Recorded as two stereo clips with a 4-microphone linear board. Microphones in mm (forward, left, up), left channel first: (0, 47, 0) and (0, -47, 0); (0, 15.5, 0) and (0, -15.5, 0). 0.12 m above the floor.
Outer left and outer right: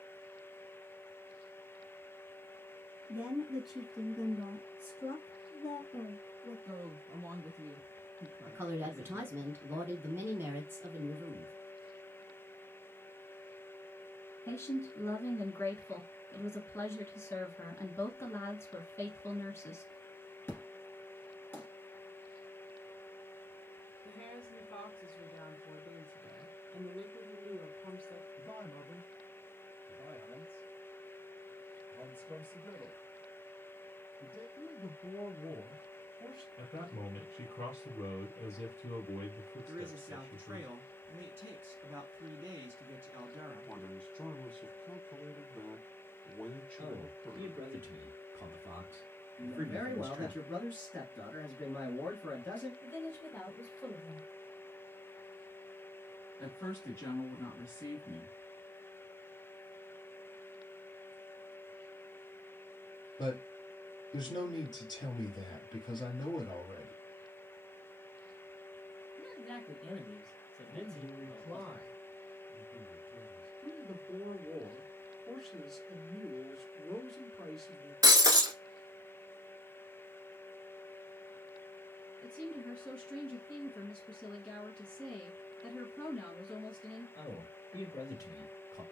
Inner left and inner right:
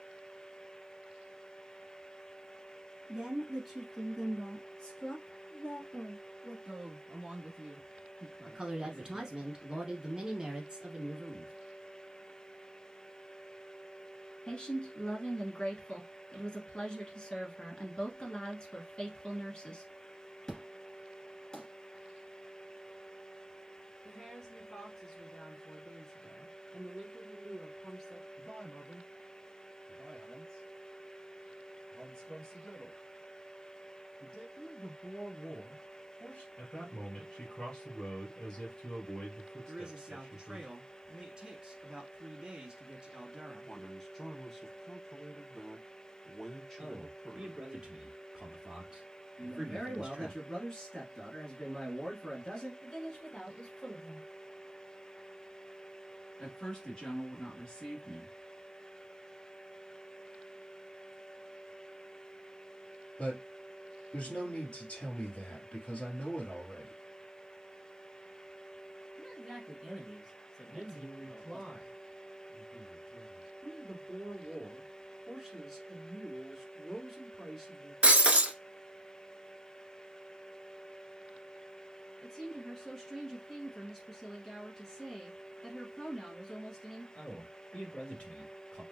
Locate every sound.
3.1 s a woman speaking: 20° right (ahead or behind), 1.2 m; by 6.5 s 45° left (ahead or behind), 2 m
6.7 s a woman speaking: 30° right (ahead or behind), 1.6 m
8.5 s a woman speaking: 25° right (ahead or behind), 1.1 m
14.5 s a woman speaking: 30° left (ahead or behind), 1.1 m
20.5 s an explosion: 25° left (ahead or behind), 1.6 m
24.1 s a woman speaking: 15° left (ahead or behind), 2.5 m
28.4 s a man speaking: 20° left (ahead or behind), 1.5 m
34.6 s a man speaking: 45° left (ahead or behind), 2.5 m
36.6 s a man speaking: 30° left (ahead or behind), 2.5 m
39.7 s a man speaking: 25° right (ahead or behind), 1.1 m
43.7 s a man speaking: 15° left (ahead or behind), 1.5 m
46.8 s a man speaking: 25° right (ahead or behind), 1.3 m
49.4 s a man speaking: 15° left (ahead or behind), 1.8 m
52.8 s a woman speaking: 25° left (ahead or behind), 1.6 m
56.4 s a woman speaking: 25° left (ahead or behind), 2.0 m
63.2 s a man speaking: 45° left (ahead or behind), 2.0 m
69.2 s a man speaking: 5° left (ahead or behind), 1.1 m
70.6 s a man speaking: 15° left (ahead or behind), 1.7 m
73.6 s a man speaking: 5° left (ahead or behind), 1.3 m
78.0 s breaking glass: 40° right (ahead or behind), 0.8 m
82.2 s a woman speaking: 10° left (ahead or behind), 1.1 m
87.2 s a man speaking: 35° left (ahead or behind), 2 m